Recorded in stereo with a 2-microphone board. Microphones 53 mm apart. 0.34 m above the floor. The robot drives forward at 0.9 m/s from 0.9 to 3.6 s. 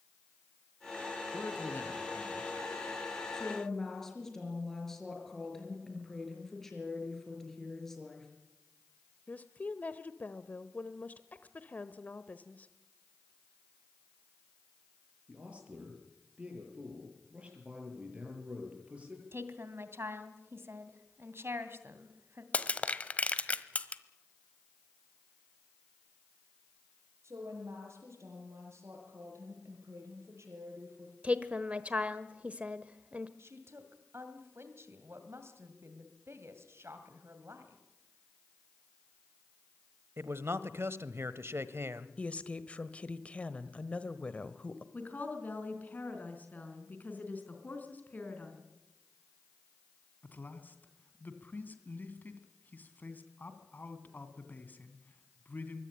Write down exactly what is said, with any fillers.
So when Mass was done, Lancelot called him and prayed him for charity for to hear his life. There is few matter to Belleville when in most expert hands on our business. The ostler, being a fool, rushed violently down the road to pussy. Take them, my child, he said, and cherish them. For So when Mass was done, Lancelot called him and prayed him for charity for... Take them, my child, he said, and... She took, unflinching, what must have been the biggest shock in her life. It was not the custom here to shake hands. He escaped from Kitty Cannon, another widow, who... We call the valley Paradise Valley because it is the horse's paradise. At last, the prince lifted his face up out of the basin, breathing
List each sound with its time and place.
1.3 s a man speaking: 50° left (ahead or behind), 3 m; by 2.6 s 40° left (ahead or behind), 4 m
3.3 s a woman speaking: 10° left (ahead or behind), 5.5 m
9.3 s a woman speaking: 30° left (ahead or behind), 1.0 m
15.3 s a man speaking: 25° right (ahead or behind), 7.5 m
19.3 s a woman speaking: 50° right (ahead or behind), 2.5 m
22.5 s crushing: 25° left (ahead or behind), 1.1 m
27.2 s a woman speaking: 60° right (ahead or behind), 8.5 m
31.2 s a woman speaking: 25° right (ahead or behind), 1.0 m
33.4 s a woman speaking: 50° right (ahead or behind), 2.5 m
40.2 s a man speaking: 50° right (ahead or behind), 1.3 m
42.2 s a woman speaking: 25° left (ahead or behind), 1.3 m
44.9 s a woman speaking: 30° left (ahead or behind), 4 m
50.2 s a man speaking: 35° left (ahead or behind), 2.5 m